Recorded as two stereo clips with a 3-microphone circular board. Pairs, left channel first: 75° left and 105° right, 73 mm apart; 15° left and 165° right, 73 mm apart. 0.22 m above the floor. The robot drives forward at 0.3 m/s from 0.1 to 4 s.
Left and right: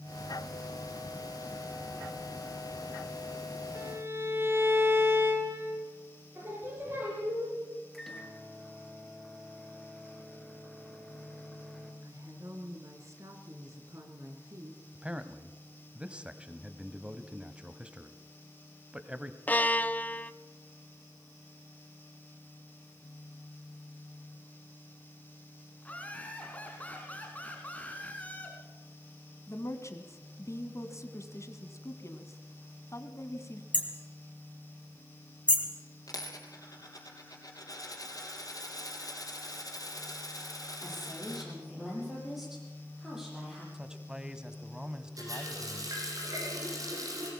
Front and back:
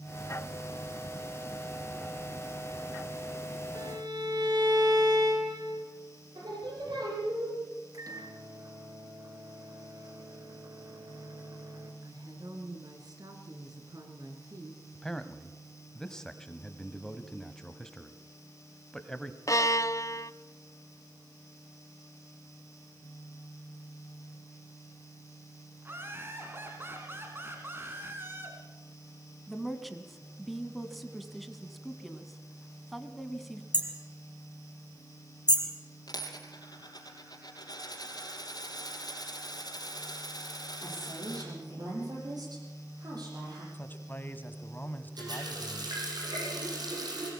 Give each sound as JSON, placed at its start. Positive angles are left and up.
{"t": 3.8, "sound": "a violin", "azimuth_deg": -160, "distance_m": 3.0}
{"t": 6.3, "sound": "singing", "azimuth_deg": -165, "distance_m": 7.5}
{"t": 7.9, "sound": "a microwave", "azimuth_deg": 160, "distance_m": 3.0}
{"t": 12.0, "sound": "a woman speaking", "azimuth_deg": -145, "distance_m": 3.0}
{"t": 14.9, "sound": "a man speaking", "azimuth_deg": -55, "distance_m": 1.0}
{"t": 19.5, "sound": "a violin", "azimuth_deg": 15, "distance_m": 0.6}
{"t": 25.8, "sound": "laughter", "azimuth_deg": 140, "distance_m": 2.0}
{"t": 29.5, "sound": "a woman speaking", "azimuth_deg": 105, "distance_m": 1.7}
{"t": 33.7, "sound": "hammering", "azimuth_deg": 5, "distance_m": 3.5}
{"t": 36.1, "sound": "a dropped coin", "azimuth_deg": 40, "distance_m": 3.5}
{"t": 40.8, "sound": "a woman speaking", "azimuth_deg": 170, "distance_m": 10.0}
{"t": 43.7, "sound": "a man speaking", "azimuth_deg": -30, "distance_m": 1.4}
{"t": 45.2, "sound": "a running tap", "azimuth_deg": -145, "distance_m": 7.0}